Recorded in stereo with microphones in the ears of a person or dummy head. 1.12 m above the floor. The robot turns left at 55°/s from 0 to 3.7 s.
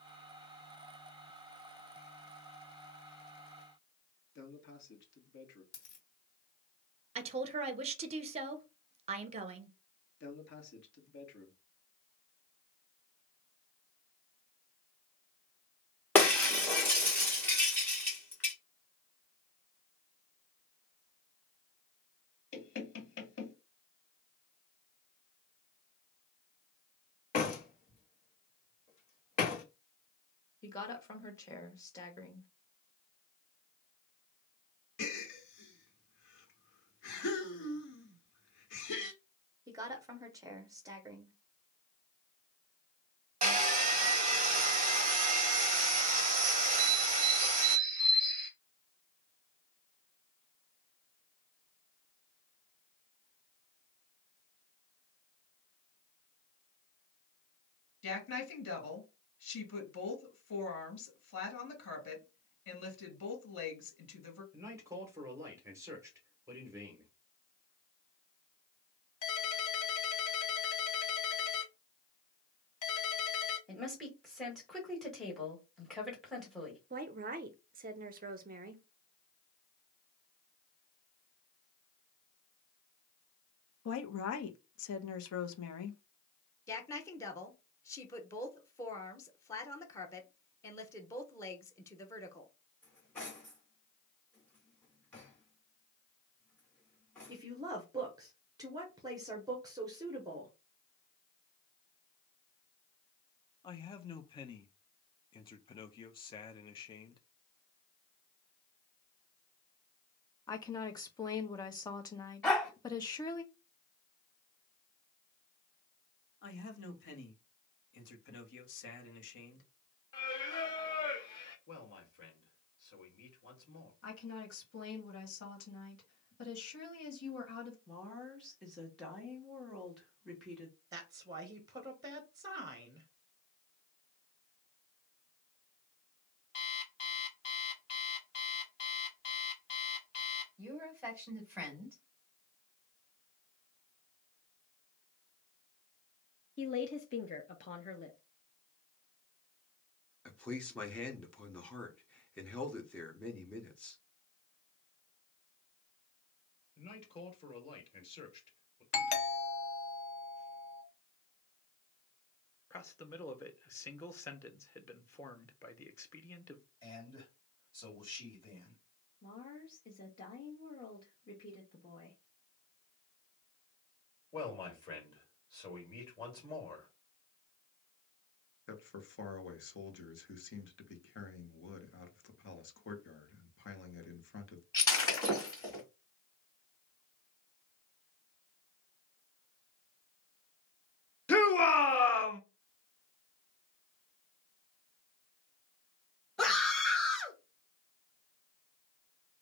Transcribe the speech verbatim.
Down the passage to the bedroom. I told her I wished to do so. I am going. Down the passage to the bedroom. He got up from her chair, staggering. He got up from her chair, staggering. Jackknifing double, she put both forearms flat on the carpet and lifted both legs into the ver- The knight called for a light and searched, but in vain. It must be sent quickly to table and covered plentifully. Quite right, said Nurse Rosemary. Quite right, said Nurse Rosemary. Jackknifing double, she put both forearms flat on the carpet and lifted both legs into the vertical. If you love books, to what place are books so suitable? I have no penny, answered Pinocchio, sad and ashamed. I cannot explain what I saw tonight, but as surely... I have no penny, answered Pinocchio, sad and ashamed. Well, my friend, so we meet once more. I cannot explain what I saw tonight, but as surely as you are out of... Mars is a dying world, repeated. That's why he put up that sign. Your affectionate friend. He laid his finger upon her lip. I placed my hand upon the heart and held it there many minutes. The knight called for a light and searched. Across the middle of it, a single sentence had been formed by the expedient of... And so will she then. Mars is a dying world, repeated the boy. Well, my friend, so we meet once more. Except for faraway soldiers who seemed to be carrying wood out of the palace courtyard and piling it in front of... To, um...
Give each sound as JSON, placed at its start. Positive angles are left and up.
{"t": 4.3, "sound": "a man speaking", "side_deg": 60, "distance_m": 1.4}
{"t": 5.7, "sound": "a dropped coin", "side_deg": 65, "distance_m": 1.8}
{"t": 7.2, "sound": "a woman speaking", "side_deg": -35, "distance_m": 0.5}
{"t": 10.2, "sound": "a man speaking", "side_deg": 60, "distance_m": 1.4}
{"t": 16.1, "sound": "breaking glass", "side_deg": 15, "distance_m": 1.1}
{"t": 22.5, "sound": "knocking", "side_deg": 70, "distance_m": 1.9}
{"t": 27.3, "sound": "a door slam", "side_deg": 45, "distance_m": 1.0}
{"t": 30.6, "sound": "a woman speaking", "side_deg": 20, "distance_m": 1.0}
{"t": 35.0, "sound": "a gasp", "side_deg": 70, "distance_m": 1.3}
{"t": 39.7, "sound": "a woman speaking", "side_deg": -20, "distance_m": 0.8}
{"t": 43.4, "sound": "sawing", "side_deg": -35, "distance_m": 0.8}
{"t": 46.8, "sound": "a bird", "side_deg": 40, "distance_m": 1.5}
{"t": 58.0, "sound": "a woman speaking", "side_deg": 60, "distance_m": 2.0}
{"t": 64.5, "sound": "a man speaking", "side_deg": -10, "distance_m": 1.5}
{"t": 69.2, "sound": "a ringtone", "side_deg": 80, "distance_m": 1.1}
{"t": 73.7, "sound": "a woman speaking", "side_deg": 0, "distance_m": 1.7}
{"t": 76.9, "sound": "a woman speaking", "side_deg": -45, "distance_m": 0.5}
{"t": 83.8, "sound": "a woman speaking", "side_deg": 85, "distance_m": 0.8}
{"t": 86.7, "sound": "a woman speaking", "side_deg": 10, "distance_m": 0.8}
{"t": 92.8, "sound": "cutlery clinking", "side_deg": 15, "distance_m": 1.6}
{"t": 97.3, "sound": "a woman speaking", "side_deg": -20, "distance_m": 0.8}
{"t": 103.6, "sound": "a man speaking", "side_deg": 25, "distance_m": 0.6}
{"t": 110.5, "sound": "a woman speaking", "side_deg": 20, "distance_m": 0.7}
{"t": 112.4, "sound": "a dog barking", "side_deg": 15, "distance_m": 1.9}
{"t": 116.4, "sound": "a man speaking", "side_deg": 70, "distance_m": 1.1}
{"t": 120.1, "sound": "singing", "side_deg": 25, "distance_m": 0.9}
{"t": 121.7, "sound": "a man speaking", "side_deg": 70, "distance_m": 1.7}
{"t": 124.0, "sound": "a woman speaking", "side_deg": 75, "distance_m": 1.5}
{"t": 127.9, "sound": "a woman speaking", "side_deg": 5, "distance_m": 1.2}
{"t": 130.9, "sound": "a woman speaking", "side_deg": -25, "distance_m": 0.6}
{"t": 136.5, "sound": "an alarm clock", "side_deg": 35, "distance_m": 1.5}
{"t": 140.6, "sound": "a woman speaking", "side_deg": -5, "distance_m": 1.6}
{"t": 146.6, "sound": "a woman speaking", "side_deg": 35, "distance_m": 0.6}
{"t": 150.2, "sound": "a man speaking", "side_deg": 0, "distance_m": 0.7}
{"t": 156.8, "sound": "a man speaking", "side_deg": 30, "distance_m": 1.4}
{"t": 158.9, "sound": "a doorbell", "side_deg": 30, "distance_m": 0.6}
{"t": 162.7, "sound": "a man speaking", "side_deg": 10, "distance_m": 0.6}
{"t": 166.8, "sound": "a man speaking", "side_deg": 25, "distance_m": 2.0}
{"t": 169.2, "sound": "a woman speaking", "side_deg": 30, "distance_m": 1.0}
{"t": 174.3, "sound": "a man speaking", "side_deg": 25, "distance_m": 1.9}
{"t": 178.7, "sound": "a man speaking", "side_deg": 50, "distance_m": 0.9}
{"t": 184.7, "sound": "breaking glass", "side_deg": 30, "distance_m": 1.7}
{"t": 191.3, "sound": "a shout", "side_deg": 5, "distance_m": 0.7}
{"t": 196.4, "sound": "a scream", "side_deg": 0, "distance_m": 0.9}